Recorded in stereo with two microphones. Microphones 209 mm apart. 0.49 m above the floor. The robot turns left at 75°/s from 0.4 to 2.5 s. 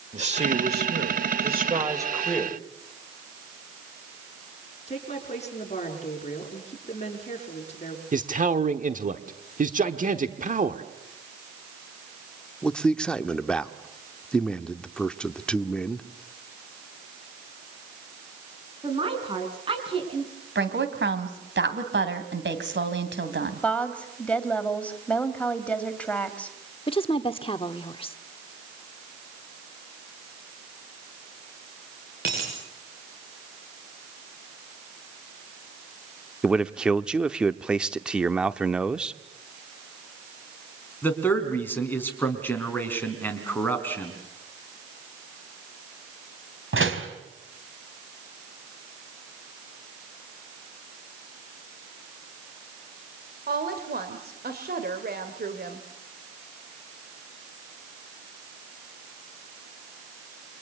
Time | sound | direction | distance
0.1 | a man speaking | 40° right | 1.9 m
4.9 | a woman speaking | 30° left (ahead or behind) | 6.5 m
8.1 | a man speaking | 40° right (ahead or behind) | 1.1 m
12.6 | a man speaking | 5° left (ahead or behind) | 0.9 m
18.8 | a woman speaking | 25° right (ahead or behind) | 6 m
20.6 | a woman speaking | 60° right (ahead or behind) | 3 m
23.6 | a woman speaking | 5° left (ahead or behind) | 2.5 m
26.9 | a woman speaking | 25° left (ahead or behind) | 1.2 m
32.2 | a dropped coin | 50° right (ahead or behind) | 8 m
36.4 | a man speaking | 5° right (ahead or behind) | 0.8 m
41.0 | a man speaking | 10° left (ahead or behind) | 4 m
46.7 | a door slam | 75° right (ahead or behind) | 2.5 m
53.5 | a woman speaking | 50° right (ahead or behind) | 2.5 m